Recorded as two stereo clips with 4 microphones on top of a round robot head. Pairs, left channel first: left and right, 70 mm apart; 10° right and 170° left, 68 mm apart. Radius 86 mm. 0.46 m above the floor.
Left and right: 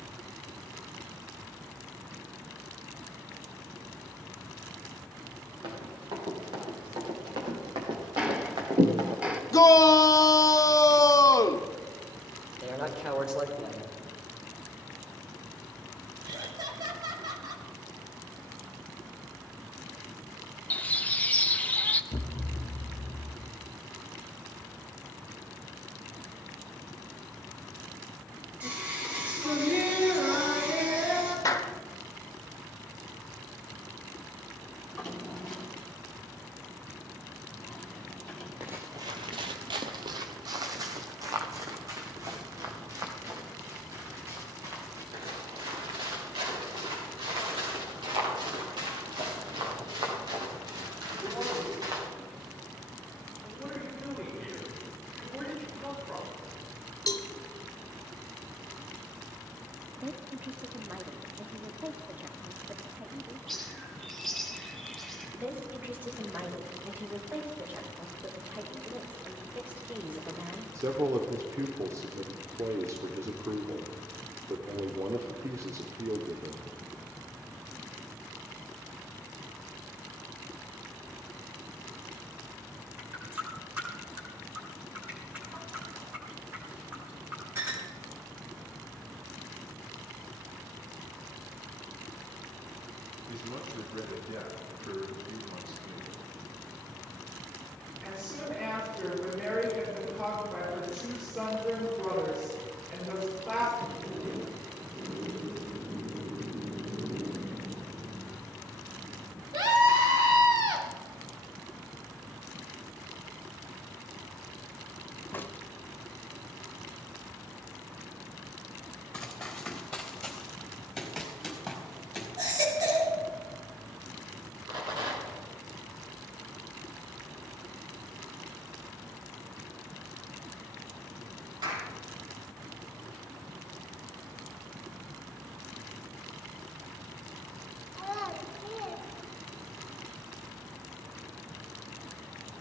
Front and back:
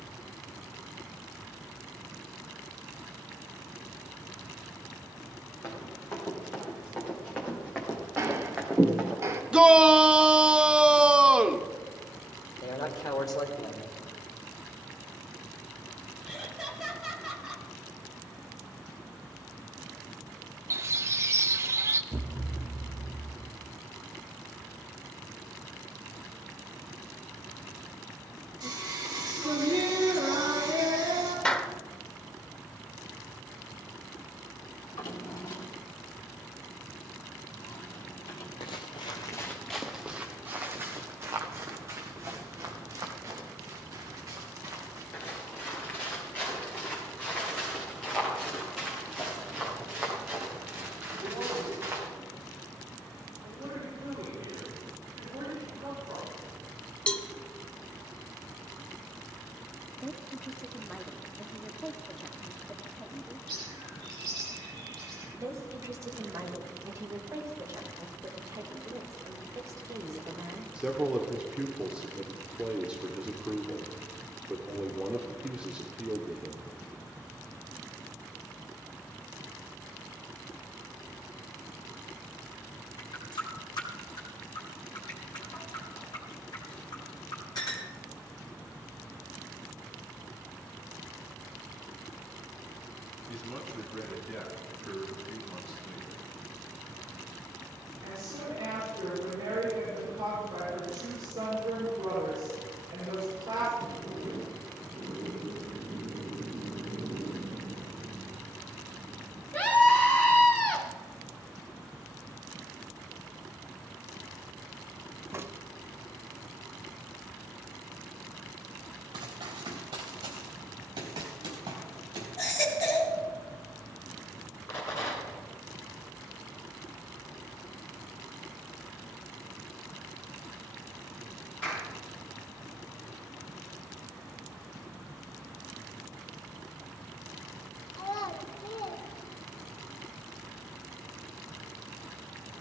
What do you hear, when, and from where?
5.6 s running footsteps: 70° right, 4 m; by 9.2 s 110° right, 2.5 m
8.2 s ticking: 155° right, 1.6 m
9.5 s a shout: 100° left, 1.0 m
12.6 s a man speaking: 10° right, 2 m
16.2 s laughter: 105° right, 3 m
20.7 s a bird: 150° left, 0.7 m
22.1 s a thud: 120° left, 0.9 m
28.6 s singing: 160° right, 3.5 m
31.4 s a clap: 65° left, 1.4 m
34.8 s a drawer: 10° left, 3 m
38.6 s footsteps: 15° right, 0.8 m; by 45.0 s 140° right, 4.5 m
45.1 s footsteps: 75° right, 7 m; by 52.0 s 125° right, 4 m
51.2 s a man speaking: 160° right, 7.5 m
57.1 s a cowbell: 65° left, 1.6 m
60.0 s a woman speaking: 100° right, 1.0 m
63.5 s a bird: straight behind, 6 m
65.4 s a woman speaking: 150° right, 3 m
70.8 s a man speaking: 120° right, 1.4 m
83.0 s a running tap: 25° right, 3.5 m
87.5 s a clink: 35° right, 3.5 m
93.3 s a man speaking: 95° right, 4.5 m
98.0 s a woman speaking: 165° right, 7 m
103.8 s a sliding door: 150° right, 3 m
109.5 s a scream: 75° right, 4 m
115.3 s a crack: 140° left, 0.7 m
119.1 s running footsteps: 170° left, 2.5 m; by 122.3 s 175° right, 6.5 m
122.4 s a baby crying: 60° right, 3.5 m
124.7 s a rattle: 60° right, 3 m
131.6 s a clap: 80° right, 6.5 m
137.9 s a child speaking: straight ahead, 1.4 m